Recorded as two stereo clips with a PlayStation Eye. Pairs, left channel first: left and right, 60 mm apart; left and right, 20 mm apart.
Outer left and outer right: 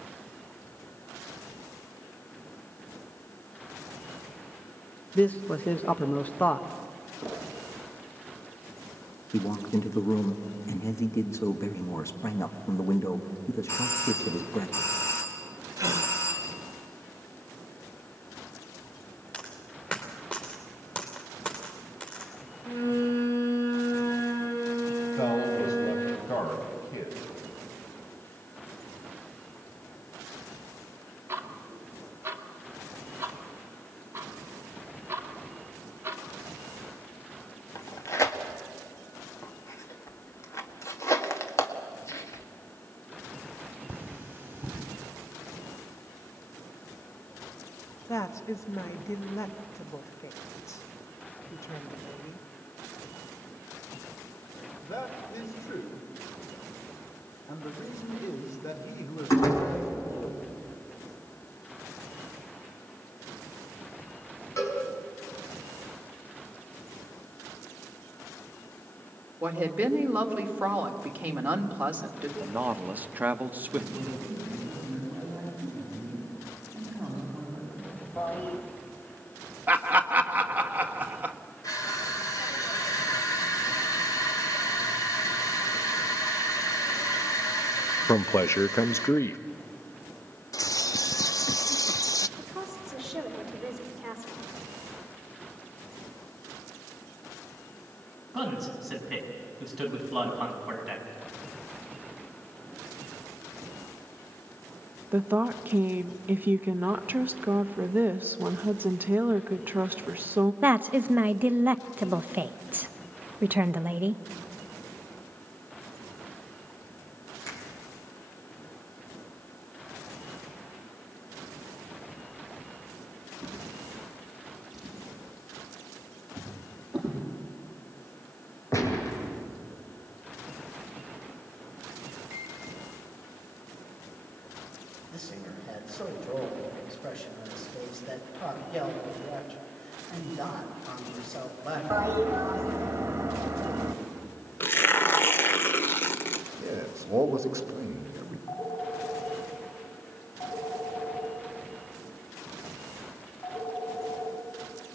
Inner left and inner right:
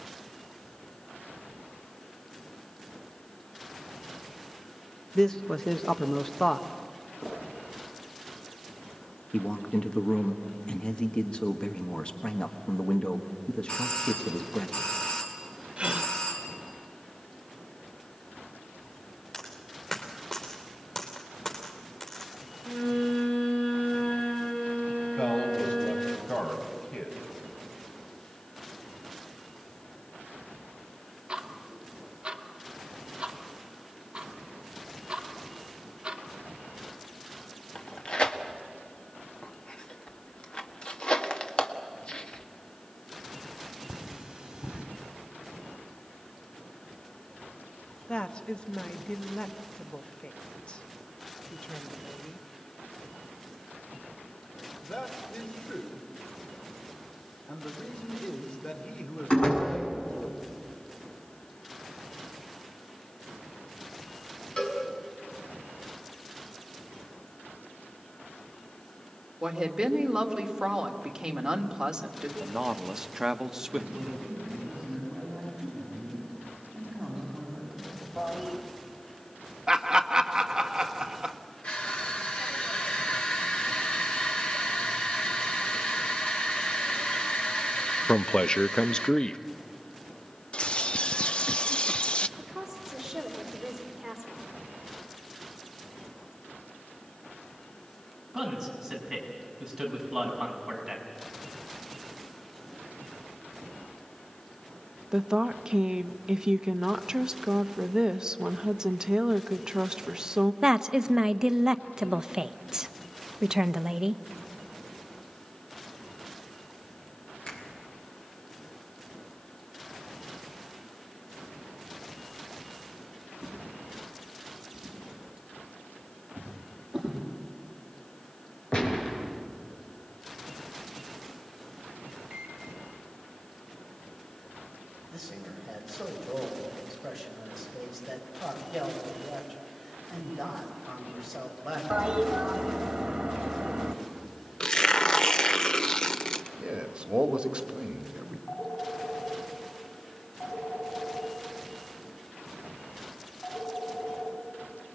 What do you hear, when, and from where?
5.2 s a man speaking: 30° left (ahead or behind), 0.9 m
7.2 s knocking: 35° right (ahead or behind), 9.5 m
9.3 s a man speaking: 50° left (ahead or behind), 1.4 m
13.7 s a doorbell: 50° left (ahead or behind), 3 m
15.8 s a gasp: 65° right (ahead or behind), 1.2 m
19.3 s a dropped coin: 20° left (ahead or behind), 3.5 m
22.6 s a violin: 55° left (ahead or behind), 4.5 m
25.2 s a man speaking: 75° left (ahead or behind), 5.5 m
31.3 s ticking: 40° right (ahead or behind), 2 m
37.8 s tearing paper: 55° left (ahead or behind), 1.7 m
43.9 s cutlery clinking: 30° right (ahead or behind), 3.5 m
48.1 s a woman speaking: 55° left (ahead or behind), 1.3 m
54.8 s a man speaking: 65° left (ahead or behind), 3.5 m
59.3 s a door slam: 65° left (ahead or behind), 8 m
64.6 s a cowbell: 55° left (ahead or behind), 5 m
69.4 s a woman speaking: 25° right (ahead or behind), 2 m
72.4 s a man speaking: 30° right (ahead or behind), 1.0 m
73.7 s a man speaking: 15° right (ahead or behind), 7 m
78.2 s a toilet flushing: 25° left (ahead or behind), 2 m
79.7 s laughter: 30° right (ahead or behind), 1.6 m
81.6 s crushing: 75° left (ahead or behind), 3.5 m
88.1 s a man speaking: 50° left (ahead or behind), 0.6 m
90.5 s a bird: 70° left (ahead or behind), 0.5 m
92.4 s a woman speaking: 10° right (ahead or behind), 3 m
98.3 s a man speaking: centre (ahead or behind), 6.5 m
105.1 s a woman speaking: 30° right (ahead or behind), 0.9 m
110.6 s a woman speaking: 30° right (ahead or behind), 0.7 m
117.5 s a finger snap: 70° left (ahead or behind), 5 m
123.4 s a drawer: 10° right (ahead or behind), 7 m
128.7 s a gunshot: 55° left (ahead or behind), 5.5 m
132.3 s a microwave: 30° right (ahead or behind), 2.5 m
135.1 s a man speaking: 15° left (ahead or behind), 5 m
141.9 s a toilet flushing: 45° right (ahead or behind), 2.5 m
144.6 s tearing paper: 40° left (ahead or behind), 1.0 m
146.6 s a man speaking: 55° right (ahead or behind), 1.8 m
148.5 s a phone ringing: 70° left (ahead or behind), 6 m